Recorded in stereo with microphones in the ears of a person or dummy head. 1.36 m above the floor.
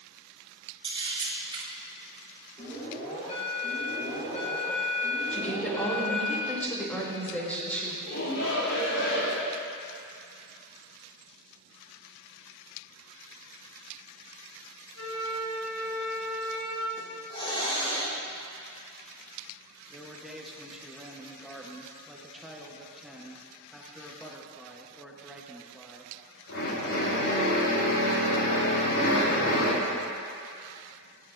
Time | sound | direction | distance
0.8 | a camera shutter | 25° right (ahead or behind) | 2.5 m
2.6 | an alarm | 35° left (ahead or behind) | 4.5 m
5.3 | a woman speaking | 10° left (ahead or behind) | 3 m
8.0 | a shout | 65° left (ahead or behind) | 3 m
15.0 | a flute | 85° left | 3 m
17.0 | a hiss | 30° left (ahead or behind) | 2 m
19.9 | a man speaking | centre (ahead or behind) | 1.0 m
26.5 | a drill | 60° left (ahead or behind) | 2.5 m